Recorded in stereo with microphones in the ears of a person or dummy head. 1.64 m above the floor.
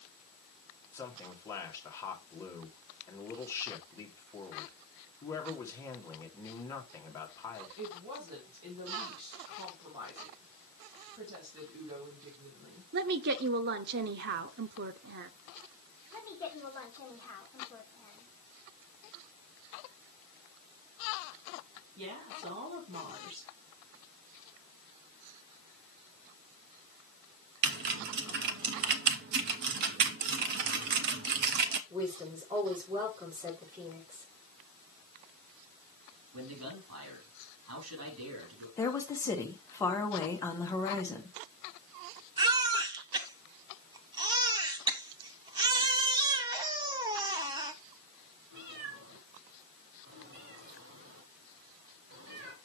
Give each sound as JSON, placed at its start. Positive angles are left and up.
{"t": 0.9, "sound": "a man speaking", "side_deg": 10, "distance_m": 2.0}
{"t": 7.8, "sound": "a woman speaking", "side_deg": -35, "distance_m": 3.5}
{"t": 12.9, "sound": "a woman speaking", "side_deg": -50, "distance_m": 0.7}
{"t": 16.1, "sound": "a woman speaking", "side_deg": 10, "distance_m": 2.5}
{"t": 22.0, "sound": "a woman speaking", "side_deg": -40, "distance_m": 3.5}
{"t": 27.6, "sound": "typing on a keyboard", "side_deg": -50, "distance_m": 0.6}
{"t": 31.9, "sound": "a woman speaking", "side_deg": -30, "distance_m": 5.0}
{"t": 36.3, "sound": "a man speaking", "side_deg": -90, "distance_m": 3.5}
{"t": 38.8, "sound": "a woman speaking", "side_deg": 10, "distance_m": 1.7}
{"t": 42.4, "sound": "a baby crying", "side_deg": -15, "distance_m": 0.6}
{"t": 48.5, "sound": "a cat meowing", "side_deg": -55, "distance_m": 2.5}